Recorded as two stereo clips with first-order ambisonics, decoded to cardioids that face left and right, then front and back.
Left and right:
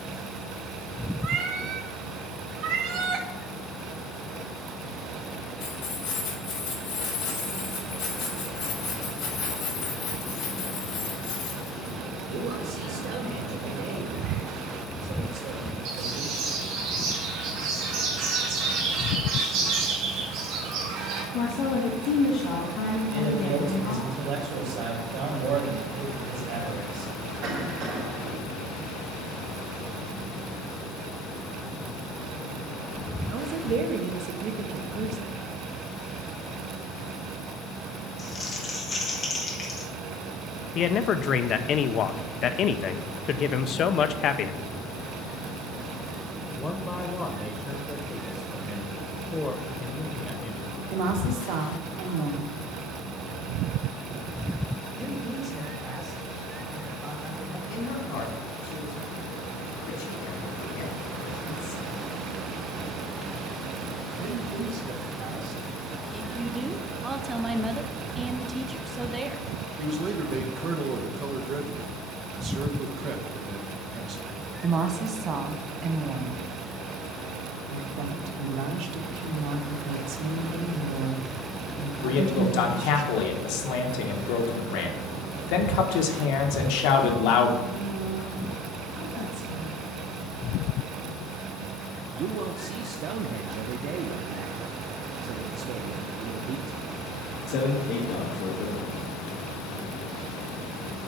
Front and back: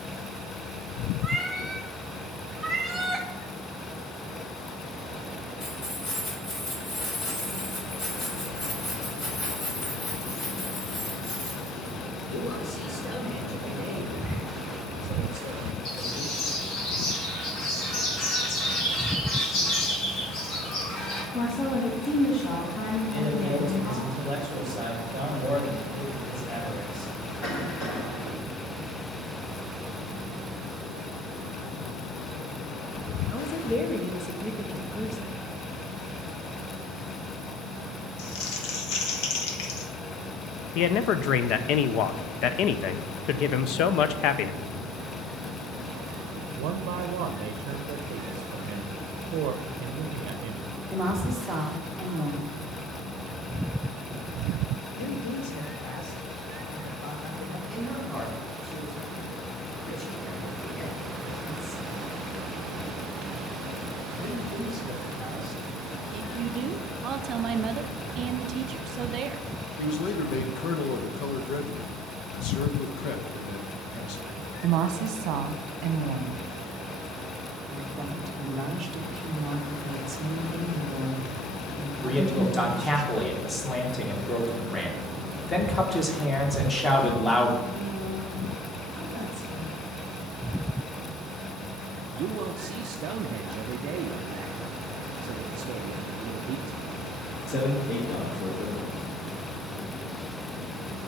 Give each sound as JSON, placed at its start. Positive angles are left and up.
{"t": 1.2, "sound": "a cat meowing", "azimuth_deg": -80, "distance_m": 1.0}
{"t": 5.6, "sound": "keys jangling", "azimuth_deg": 55, "distance_m": 4.0}
{"t": 12.3, "sound": "a man speaking", "azimuth_deg": -60, "distance_m": 4.0}
{"t": 15.8, "sound": "a bird", "azimuth_deg": -60, "distance_m": 2.0}
{"t": 21.3, "sound": "a woman speaking", "azimuth_deg": 60, "distance_m": 1.3}
{"t": 23.1, "sound": "a man speaking", "azimuth_deg": -70, "distance_m": 4.0}
{"t": 27.4, "sound": "a cough", "azimuth_deg": -55, "distance_m": 3.5}
{"t": 33.3, "sound": "a woman speaking", "azimuth_deg": -60, "distance_m": 0.9}
{"t": 38.2, "sound": "crumpling", "azimuth_deg": 15, "distance_m": 1.4}
{"t": 40.8, "sound": "a man speaking", "azimuth_deg": 35, "distance_m": 0.5}
{"t": 46.5, "sound": "a man speaking", "azimuth_deg": 170, "distance_m": 0.6}
{"t": 50.9, "sound": "a woman speaking", "azimuth_deg": -95, "distance_m": 1.5}
{"t": 55.0, "sound": "a man speaking", "azimuth_deg": -5, "distance_m": 2.5}
{"t": 57.7, "sound": "a man speaking", "azimuth_deg": 85, "distance_m": 3.0}
{"t": 64.2, "sound": "a man speaking", "azimuth_deg": -75, "distance_m": 2.0}
{"t": 66.1, "sound": "a woman speaking", "azimuth_deg": -160, "distance_m": 0.5}
{"t": 69.8, "sound": "a man speaking", "azimuth_deg": -35, "distance_m": 1.0}
{"t": 74.6, "sound": "a woman speaking", "azimuth_deg": -150, "distance_m": 0.9}
{"t": 77.7, "sound": "a woman speaking", "azimuth_deg": -105, "distance_m": 1.1}
{"t": 82.0, "sound": "a man speaking", "azimuth_deg": 80, "distance_m": 1.3}
{"t": 87.7, "sound": "a woman speaking", "azimuth_deg": -65, "distance_m": 3.0}
{"t": 92.2, "sound": "a man speaking", "azimuth_deg": -130, "distance_m": 0.5}
{"t": 97.5, "sound": "a man speaking", "azimuth_deg": 55, "distance_m": 1.3}